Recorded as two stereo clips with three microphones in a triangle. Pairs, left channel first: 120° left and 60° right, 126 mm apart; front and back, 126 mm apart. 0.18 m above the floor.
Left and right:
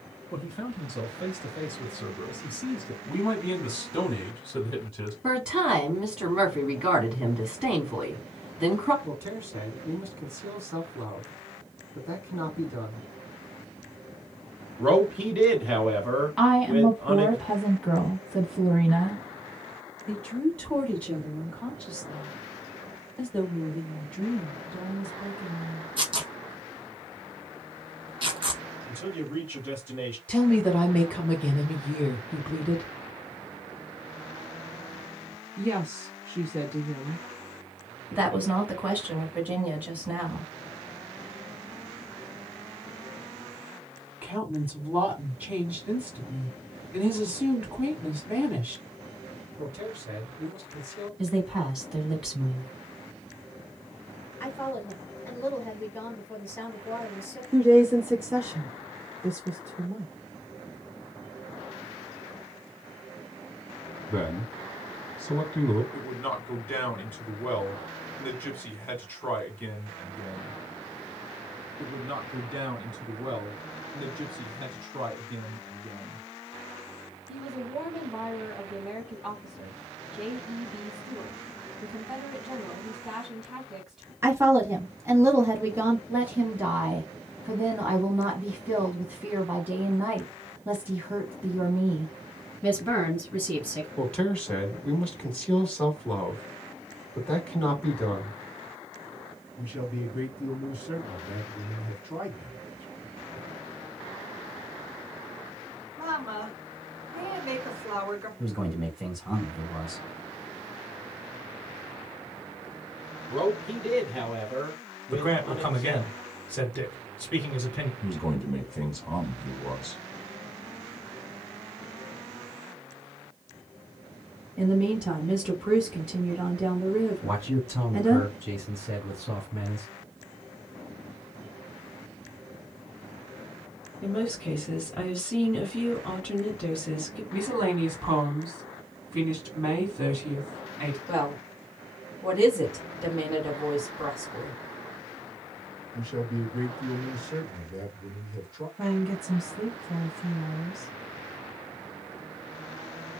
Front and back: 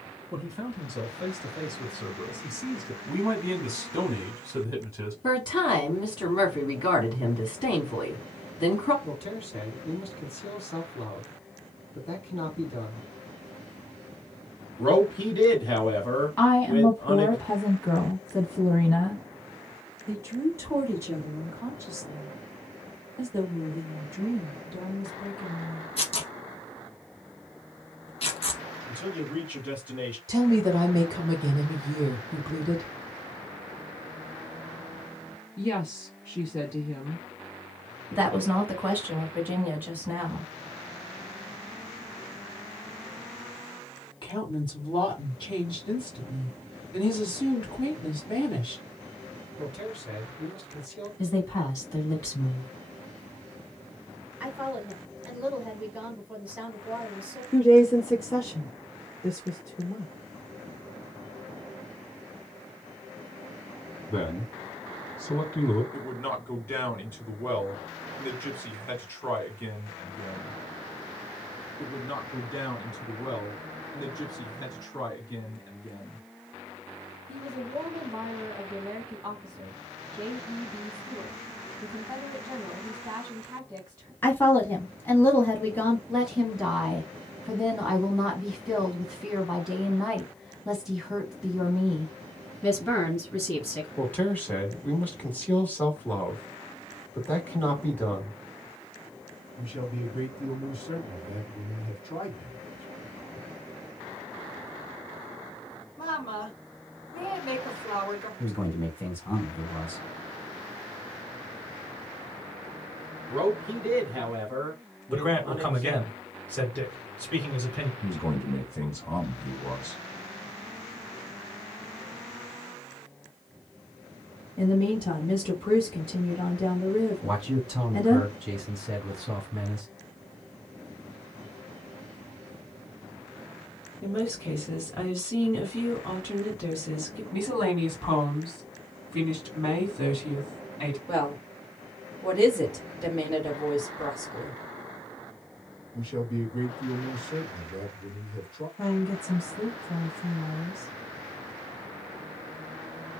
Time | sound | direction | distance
0.3 | a man speaking | 155° left | 1.5 m
3.0 | a man speaking | 150° left | 1.4 m
5.2 | a woman speaking | 20° left | 1.8 m
9.1 | a man speaking | 5° left | 1.6 m
14.8 | a man speaking | 15° left | 1.2 m
16.4 | a woman speaking | 15° left | 1.0 m
20.1 | a woman speaking | 175° right | 1.3 m
24.6 | a woman speaking | 5° right | 1.9 m
26.0 | tearing paper | 20° right | 0.6 m
28.9 | a man speaking | 115° right | 1.2 m
30.3 | a woman speaking | 170° right | 1.2 m
35.6 | a woman speaking | 30° right | 1.1 m
38.1 | a woman speaking | 120° right | 1.2 m
44.2 | a woman speaking | 10° left | 1.7 m
49.6 | a man speaking | 85° right | 1.8 m
51.2 | a woman speaking | 20° left | 1.6 m
54.4 | a woman speaking | 125° left | 1.0 m
57.5 | a woman speaking | 15° right | 1.3 m
64.1 | a man speaking | 60° left | 1.9 m
65.9 | a man speaking | 60° left | 1.1 m
71.8 | a man speaking | 35° right | 1.7 m
77.3 | a woman speaking | 145° right | 1.3 m
84.2 | a woman speaking | 45° right | 1.0 m
86.1 | a woman speaking | 100° right | 1.0 m
92.6 | a woman speaking | 55° left | 1.9 m
94.0 | a man speaking | 60° left | 1.2 m
99.6 | a man speaking | 10° left | 1.9 m
106.0 | a woman speaking | 10° right | 1.8 m
108.4 | a man speaking | 35° left | 1.7 m
113.3 | a man speaking | 145° right | 1.6 m
115.1 | a man speaking | 60° left | 1.6 m
118.0 | a man speaking | 35° left | 1.7 m
124.6 | a woman speaking | 15° left | 1.3 m
127.2 | a man speaking | 100° right | 1.7 m
134.0 | a woman speaking | 50° left | 1.7 m
137.3 | a woman speaking | 20° right | 1.8 m
141.1 | a woman speaking | 25° right | 1.8 m
145.9 | a man speaking | 20° right | 1.4 m
148.8 | a woman speaking | 25° left | 1.0 m